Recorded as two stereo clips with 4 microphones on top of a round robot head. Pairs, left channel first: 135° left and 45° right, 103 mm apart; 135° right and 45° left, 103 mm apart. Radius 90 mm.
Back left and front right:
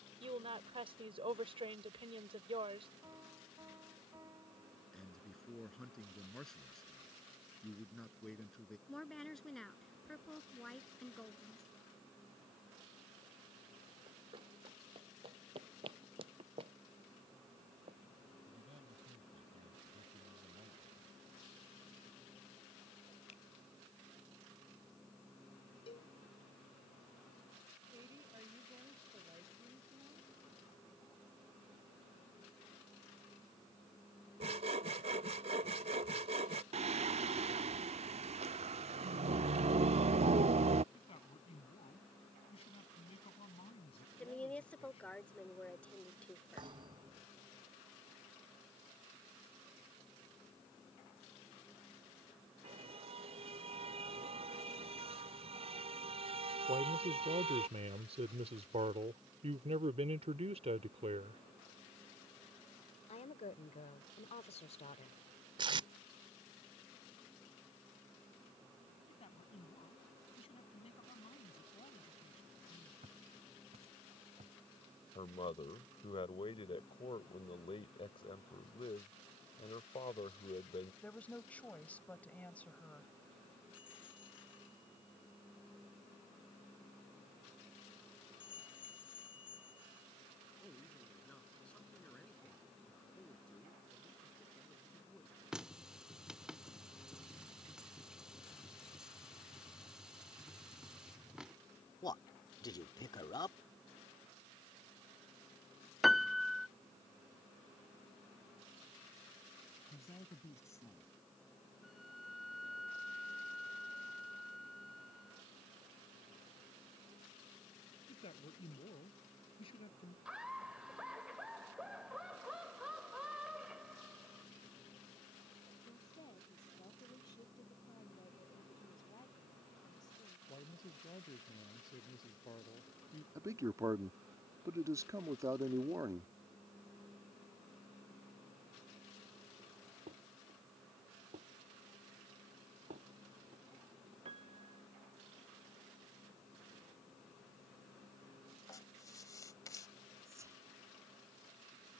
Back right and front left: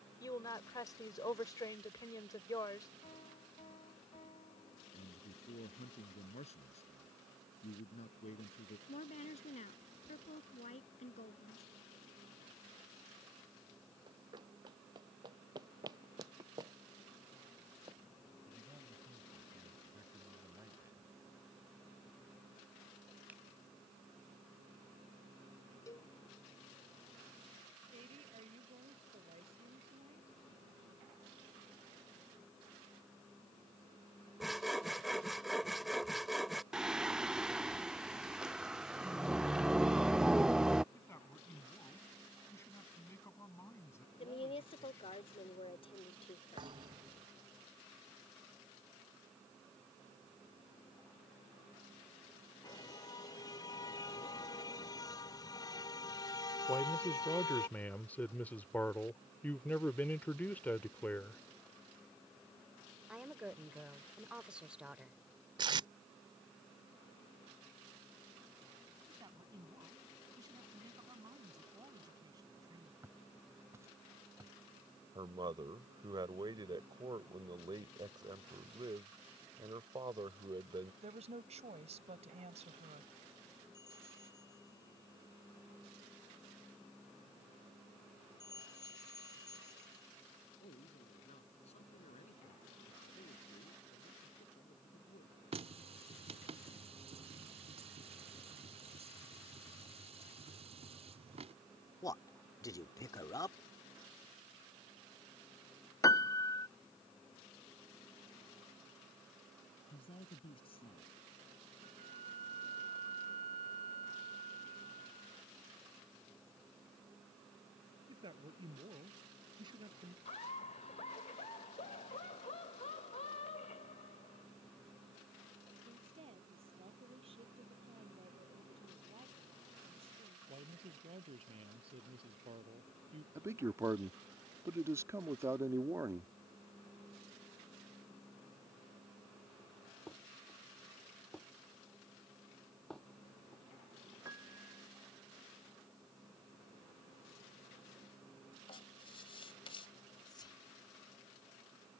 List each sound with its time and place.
0.2 s a woman speaking: 80° right
3.0 s a piano: 105° right
4.9 s a man speaking: 140° right
8.9 s a woman speaking: 140° right
14.1 s running footsteps: straight ahead; by 18.0 s 15° right
18.5 s a man speaking: 15° right
23.3 s a finger snap: 120° left
25.9 s a cowbell: 165° left
27.9 s a woman speaking: 15° left
34.4 s sawing: 40° right
36.7 s singing: 35° right
40.9 s a man speaking: 160° left
44.2 s a woman speaking: 150° right
46.6 s a thud: straight ahead
52.6 s a car horn: 75° right
56.7 s a man speaking: 60° right
63.1 s a woman speaking: 130° left
65.6 s tape being pulled: straight ahead
69.1 s a man speaking: 100° left
73.0 s footsteps: 20° right; by 74.5 s 15° right
75.2 s a man speaking: 95° left
81.0 s a woman speaking: 55° left
83.7 s a bell: 175° left
90.6 s a man speaking: 150° right
95.5 s a running tap: 35° left
102.0 s a man speaking: 175° left
106.0 s a piano: 135° right
109.9 s a man speaking: 165° right
111.8 s a flute: 40° left
118.1 s a man speaking: 95° left
120.2 s laughter: 130° right
125.8 s a woman speaking: 80° left
130.5 s a man speaking: 75° left
133.3 s a man speaking: 5° right
140.1 s dishes clattering: 50° right
144.2 s a piano: 15° right
148.7 s writing: 170° right
150.2 s whispering: 100° right